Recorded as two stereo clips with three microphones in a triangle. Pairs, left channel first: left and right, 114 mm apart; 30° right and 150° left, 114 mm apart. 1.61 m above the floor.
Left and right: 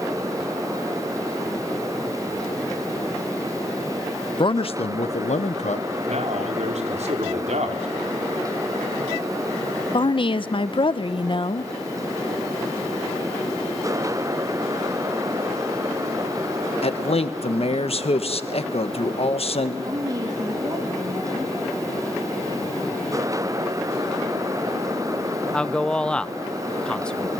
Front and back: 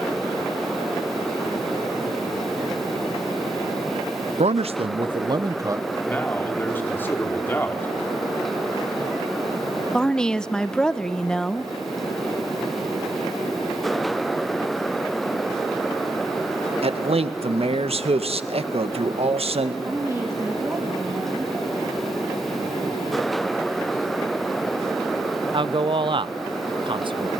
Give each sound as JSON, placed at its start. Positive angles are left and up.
{"t": 4.4, "sound": "a man speaking", "azimuth_deg": 135, "distance_m": 1.1}
{"t": 6.1, "sound": "a man speaking", "azimuth_deg": -105, "distance_m": 4.5}
{"t": 9.9, "sound": "a woman speaking", "azimuth_deg": 50, "distance_m": 1.0}
{"t": 16.8, "sound": "a man speaking", "azimuth_deg": 120, "distance_m": 1.8}
{"t": 19.9, "sound": "a woman speaking", "azimuth_deg": -145, "distance_m": 3.5}
{"t": 25.5, "sound": "a man speaking", "azimuth_deg": 170, "distance_m": 0.5}